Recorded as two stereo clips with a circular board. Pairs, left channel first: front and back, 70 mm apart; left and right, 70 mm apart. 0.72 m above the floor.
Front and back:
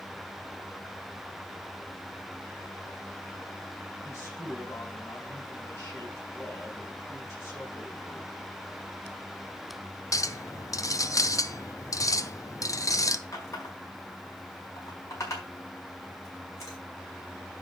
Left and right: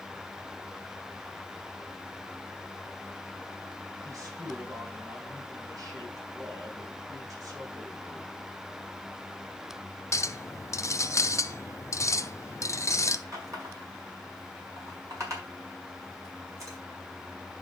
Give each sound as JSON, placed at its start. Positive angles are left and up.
{"t": 4.0, "sound": "a man speaking", "azimuth_deg": -50, "distance_m": 5.0}
{"t": 10.1, "sound": "a clink", "azimuth_deg": 45, "distance_m": 0.6}
{"t": 13.3, "sound": "a running tap", "azimuth_deg": -45, "distance_m": 4.5}